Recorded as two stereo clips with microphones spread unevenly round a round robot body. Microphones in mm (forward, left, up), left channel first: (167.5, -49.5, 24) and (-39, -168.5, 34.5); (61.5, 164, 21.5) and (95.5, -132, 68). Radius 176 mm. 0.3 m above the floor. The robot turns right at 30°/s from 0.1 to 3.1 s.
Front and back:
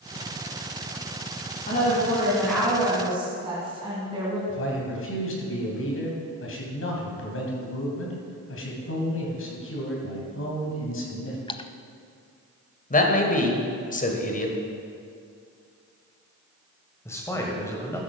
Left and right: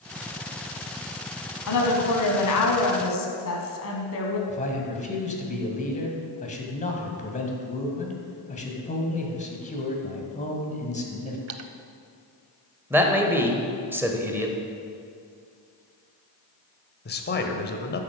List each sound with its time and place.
1.7 s a woman speaking: 90° left, 2 m; by 4.4 s 135° left, 2 m
4.5 s a man speaking: 40° left, 2.5 m
11.5 s a splash: 40° right, 0.9 m
12.9 s a man speaking: 5° left, 1.7 m
17.1 s a man speaking: 100° left, 1.3 m